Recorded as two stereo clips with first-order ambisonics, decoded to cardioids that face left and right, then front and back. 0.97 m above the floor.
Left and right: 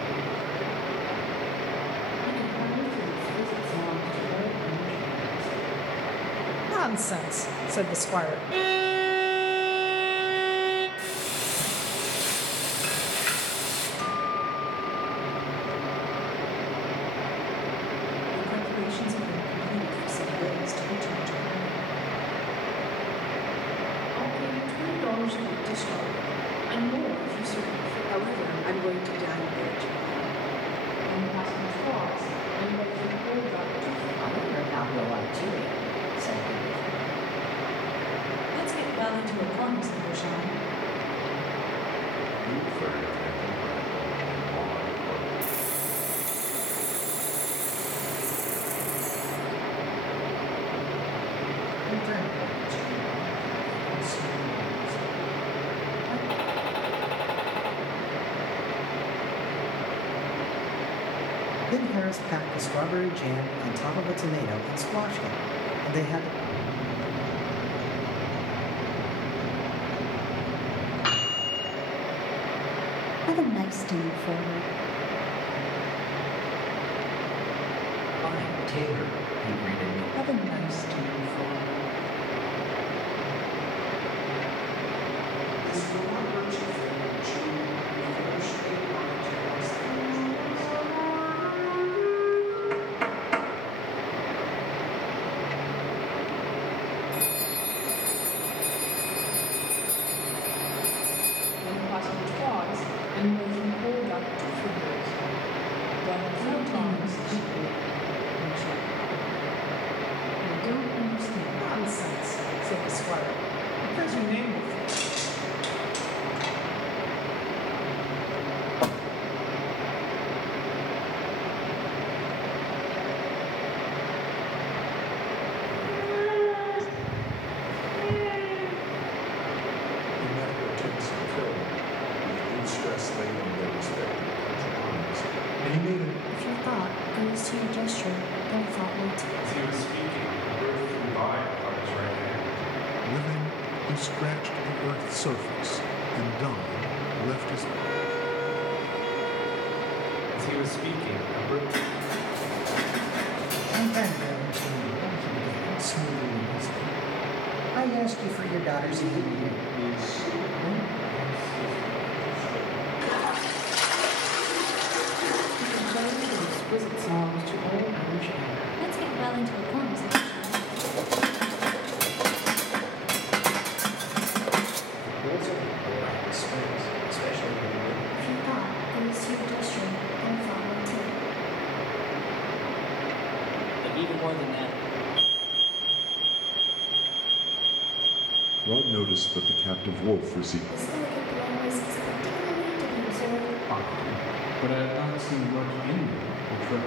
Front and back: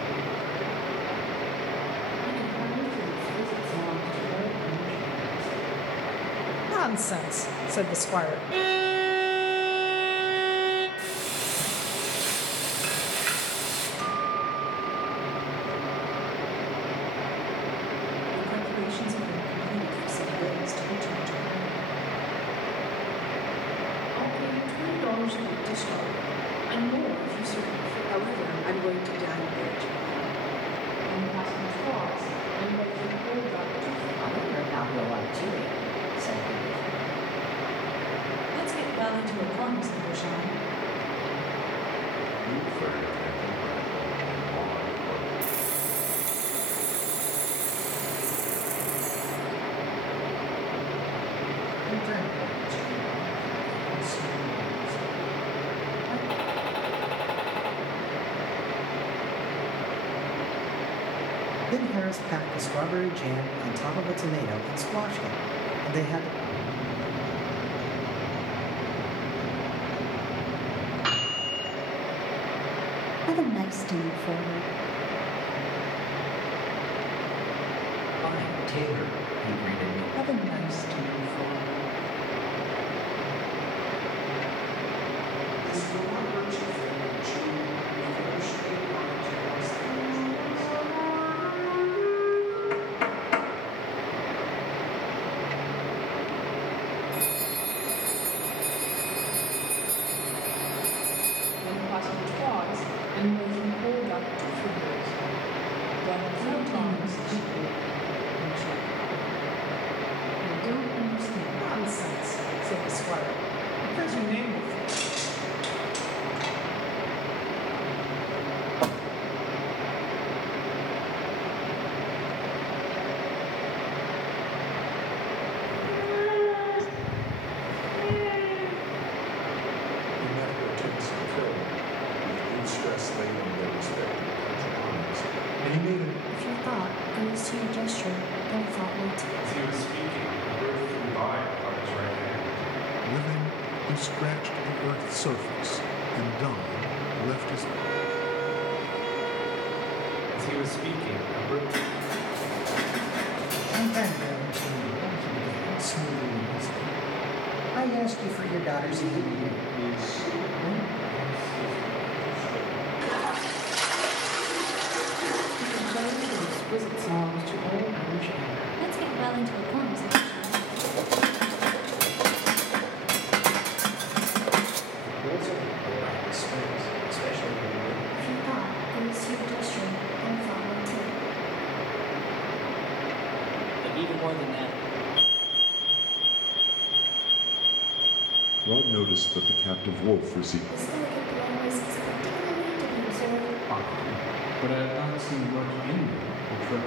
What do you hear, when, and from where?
2.3 s a woman speaking: 110° left, 1.6 m
6.7 s a woman speaking: 15° left, 0.6 m
8.5 s a violin: 150° right, 0.7 m
11.0 s frying: 125° left, 2.5 m
14.0 s a guitar: 90° left, 1.2 m
18.3 s a woman speaking: 145° left, 1.5 m
24.1 s a woman speaking: straight ahead, 3 m
28.1 s a woman speaking: 55° left, 1.8 m
31.1 s a woman speaking: 105° left, 1.5 m
34.2 s a woman speaking: 75° left, 4 m
38.5 s a woman speaking: 105° left, 2.5 m
42.5 s a man speaking: 30° left, 1.3 m
45.4 s keys jangling: straight behind, 1.0 m
51.9 s a man speaking: 75° left, 3 m
56.3 s a gunshot: 65° left, 1.4 m
61.7 s a man speaking: 125° left, 1.0 m
66.4 s a microwave: 110° left, 4 m
73.3 s a woman speaking: 110° left, 0.8 m
78.2 s a man speaking: 25° left, 4 m
80.2 s a woman speaking: 55° left, 1.8 m
85.6 s a woman speaking: 100° left, 4 m
89.8 s a flute: 100° left, 4 m
92.7 s knocking: 5° right, 1.0 m
97.1 s a bell: 105° left, 3.5 m
101.6 s a woman speaking: 160° left, 1.4 m
106.4 s a woman speaking: 90° left, 4 m
111.6 s a woman speaking: 80° left, 1.0 m
114.9 s crushing: 90° left, 2.5 m
118.8 s a door slam: 130° left, 0.7 m
125.7 s a cat meowing: 10° right, 2 m
130.2 s a man speaking: 170° left, 1.3 m
136.3 s a woman speaking: 95° left, 0.8 m
139.4 s a man speaking: 100° left, 5 m
143.1 s a man speaking: 35° left, 0.5 m
147.8 s a violin: 150° left, 1.2 m
150.3 s a man speaking: 105° left, 1.6 m
151.7 s dishes clattering: 75° left, 3.5 m
153.8 s a man speaking: 65° right, 1.0 m
158.8 s a man speaking: 70° left, 4.5 m
160.4 s a man speaking: 70° left, 4.5 m
163.0 s a toilet flushing: 100° left, 0.5 m
165.6 s a woman speaking: 75° left, 2.5 m
168.8 s a woman speaking: 155° left, 1.2 m
170.1 s dishes clattering: 165° right, 0.5 m
174.9 s a man speaking: 110° left, 3.5 m
178.1 s a woman speaking: 110° left, 1.5 m
183.8 s a man speaking: 115° left, 1.9 m
185.2 s a fire alarm: 10° left, 3.5 m
188.7 s a man speaking: 20° left, 0.6 m
190.7 s a woman speaking: 160° left, 1.5 m
193.7 s a man speaking: 75° left, 1.6 m